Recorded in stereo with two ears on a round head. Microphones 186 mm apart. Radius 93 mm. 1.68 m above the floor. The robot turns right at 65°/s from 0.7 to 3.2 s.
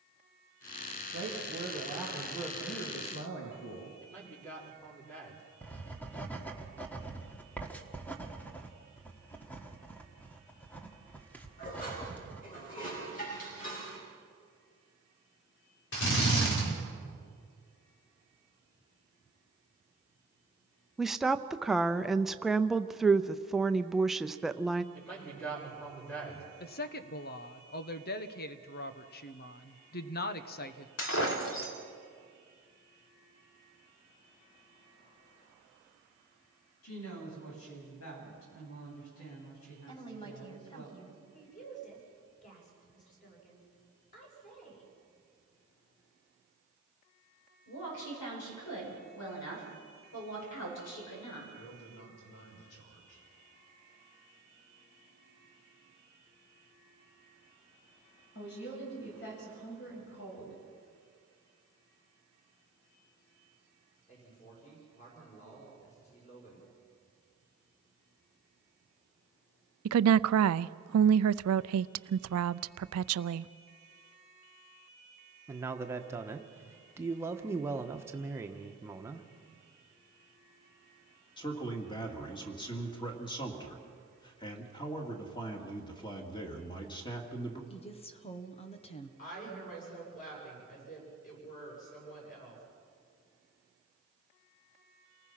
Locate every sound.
1.1 s a man speaking: 70° right, 3 m; by 3.9 s 65° left, 3 m
4.0 s a man speaking: 10° left (ahead or behind), 5 m
5.6 s writing: 10° left (ahead or behind), 1.3 m
11.6 s dishes clattering: 45° left (ahead or behind), 9 m
15.9 s a drill: 65° left (ahead or behind), 6 m
21.0 s a woman speaking: centre (ahead or behind), 0.6 m
24.9 s a man speaking: 15° left (ahead or behind), 5.5 m
26.6 s a woman speaking: 50° left (ahead or behind), 1.0 m
31.0 s breaking glass: 70° left (ahead or behind), 2.5 m
36.8 s a woman speaking: 80° left, 9.5 m
39.9 s a woman speaking: 25° left (ahead or behind), 7.5 m
41.3 s a woman speaking: 40° left (ahead or behind), 7 m
47.7 s a woman speaking: 85° left, 7.5 m
51.6 s a man speaking: 80° left, 5.5 m
58.4 s a woman speaking: 55° left (ahead or behind), 9 m
64.1 s a man speaking: 35° left (ahead or behind), 5 m
69.8 s a woman speaking: 85° right, 0.5 m
75.5 s a man speaking: 10° right (ahead or behind), 1.1 m
81.4 s a man speaking: 20° left (ahead or behind), 2.5 m
87.7 s a woman speaking: 30° left (ahead or behind), 1.4 m
89.2 s a woman speaking: 40° left (ahead or behind), 7.5 m